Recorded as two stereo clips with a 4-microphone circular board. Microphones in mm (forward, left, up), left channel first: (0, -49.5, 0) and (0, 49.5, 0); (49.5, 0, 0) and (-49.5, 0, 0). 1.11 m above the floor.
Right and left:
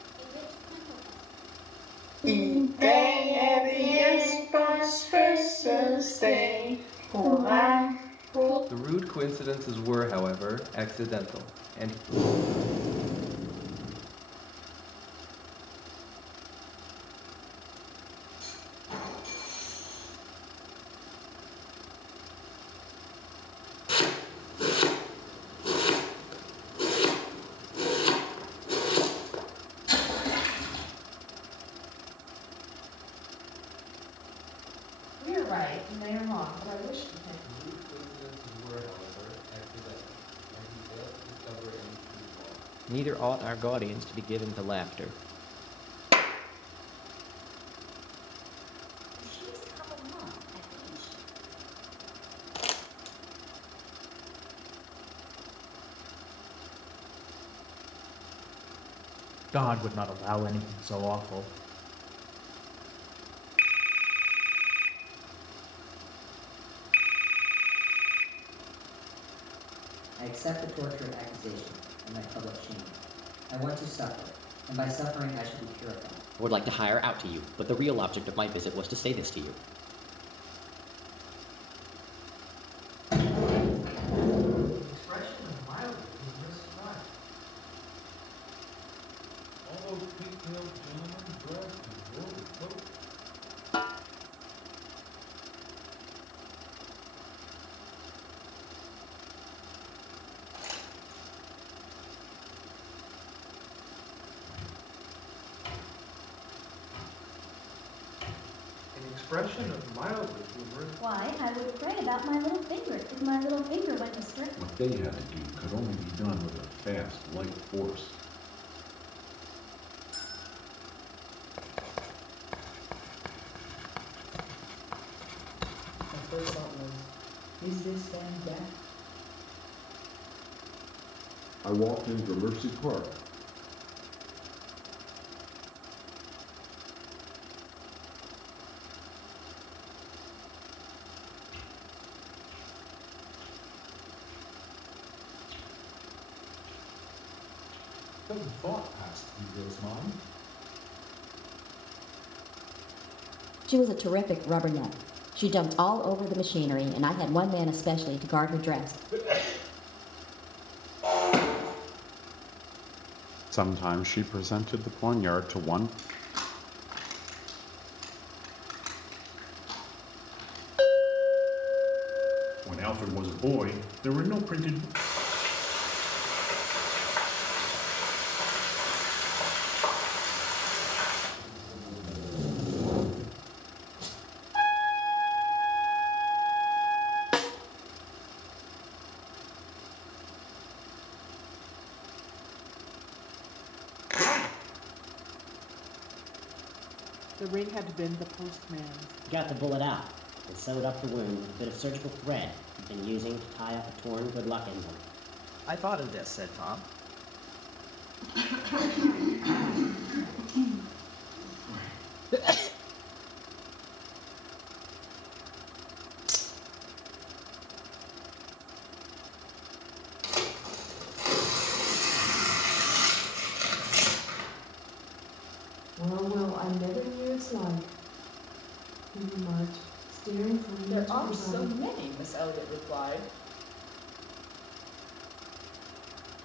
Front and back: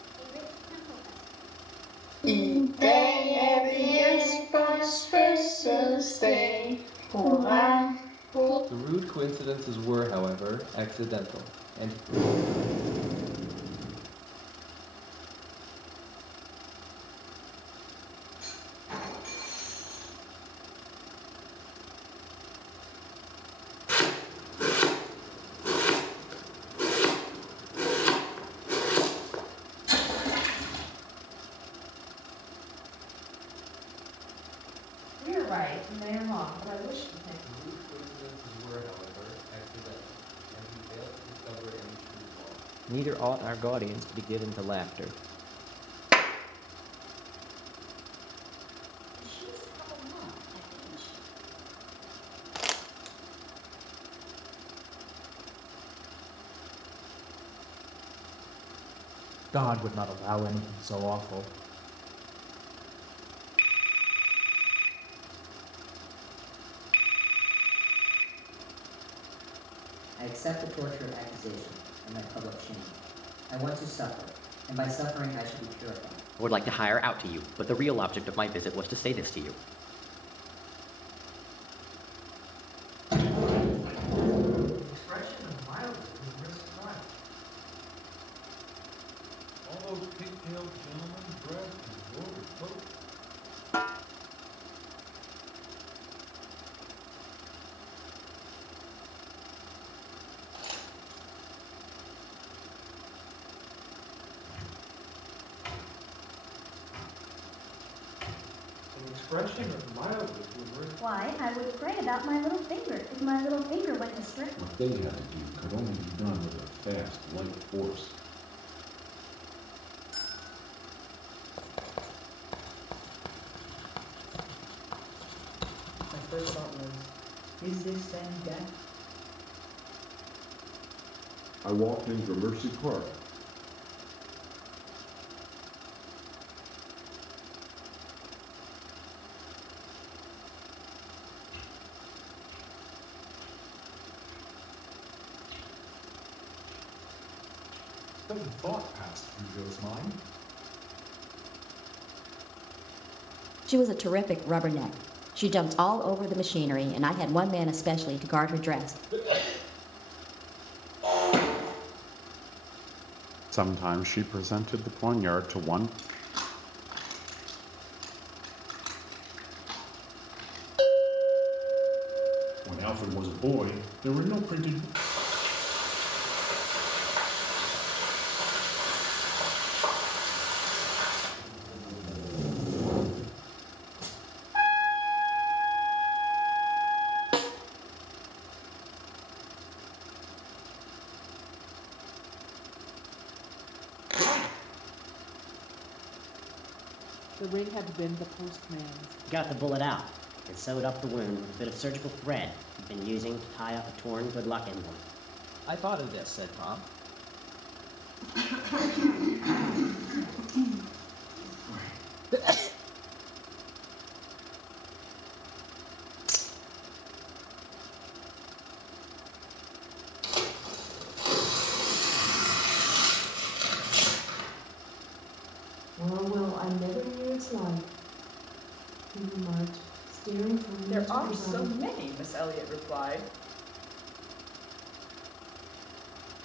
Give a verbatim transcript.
Ideas boss versus day. Hurrah! The rude coincidences were, however, accidental, and You're right, and they are wrong, but I wish to think. The rude coincidences were, however, accidental, and he failed to discover any true law. Neither ought our guardians to be given to laughter. She's a couple more, I think. God would not allow anything so awful. I accept the torture of accusation and my public shame. I want to suffer, and by suffering I shall be purified. I would like to hire out to you, but the real object of my visit was to say this to you. The expression of mildly humorous surprise. All those pigtailed gentlemen dressed in wool and coats. An expression of mildly humorous. Why, I would pray about my little finger if my little finger went astray. What they had to do could only be done with a fast, light force. My first thought was, is this then death? I walked in Gramercy Park. Sudden thought passed through Joe's mind. She was a terrific rubberneck. She jumped all over the machinery, and I had one man especially to guard her dress. Sometimes she presented the poignard to one. When Alfred was a boy, there were no printed books. The ring had been the postman's. I got the bullet out and sewed up the wound with a bit of surgical thread he'd been using to tie up a torn good luck emblem. I thought of this, said Tom. Well, well, I never knew its like, he remarked, staring from me to the body. There are so many, Miss Elliot replied.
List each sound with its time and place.
0.2 s a woman speaking: 120° left, 3 m
2.2 s singing: 35° left, 0.9 m
8.7 s a man speaking: 165° right, 1.2 m
12.1 s breathing: 110° right, 5 m
18.4 s a clunk: 105° right, 6 m
23.9 s chopping: 75° right, 2.5 m
29.9 s an explosion: 130° right, 7.5 m
35.2 s a woman speaking: 125° right, 8 m
37.4 s a man speaking: 115° right, 5 m
42.9 s a man speaking: 155° right, 0.7 m
46.1 s a clap: 100° left, 1.6 m
49.2 s a woman speaking: 155° left, 6 m
52.5 s crumpling: 90° right, 0.7 m
59.5 s a man speaking: 165° left, 0.8 m
63.6 s a phone ringing: 25° left, 0.6 m
70.2 s a man speaking: 125° left, 2.5 m
76.4 s a man speaking: 75° left, 0.7 m
83.1 s a sliding door: 140° right, 6.5 m
84.8 s a man speaking: 125° right, 7.5 m
89.7 s a man speaking: 90° right, 4 m
93.7 s a snare drum: 60° right, 0.6 m
100.5 s crumpling: 150° left, 4.5 m
104.5 s a cupboard door: 80° right, 2.5 m
109.0 s a man speaking: 175° left, 3.5 m
111.0 s a woman speaking: 115° left, 3 m
114.6 s a man speaking: 165° right, 2.5 m
120.1 s a bell: 130° right, 8 m
121.6 s writing: 15° right, 0.7 m
126.1 s a man speaking: 80° right, 1.8 m
131.6 s a man speaking: 120° right, 1.4 m
141.5 s a whoosh: 135° right, 6 m
148.3 s a man speaking: 90° right, 3 m
153.7 s a woman speaking: 95° right, 0.9 m
159.1 s a sneeze: 150° left, 5 m
161.0 s breaking glass: 160° right, 4.5 m
163.5 s a man speaking: 130° right, 0.6 m
166.0 s crushing: 140° left, 3.5 m
169.2 s crushing: 105° right, 3 m
170.8 s a bell: 160° left, 2.5 m
172.7 s a man speaking: 165° left, 2 m
174.9 s frying: 150° right, 4 m
181.4 s tape being pulled: 120° left, 1.4 m
184.5 s a trumpet: 130° right, 6.5 m
187.3 s a snare drum: 170° left, 0.8 m
194.1 s a zipper: 155° right, 1.0 m
197.4 s a woman speaking: 30° left, 0.6 m
199.3 s a man speaking: 90° left, 0.9 m
205.7 s a man speaking: 150° left, 1.0 m
208.2 s throat clearing: 130° left, 3 m
212.3 s a sneeze: 130° right, 0.5 m
216.3 s a dropped coin: 55° left, 0.8 m
220.2 s tearing paper: 150° left, 2.5 m
226.0 s a woman speaking: 130° right, 3 m
230.9 s a woman speaking: 75° right, 2.0 m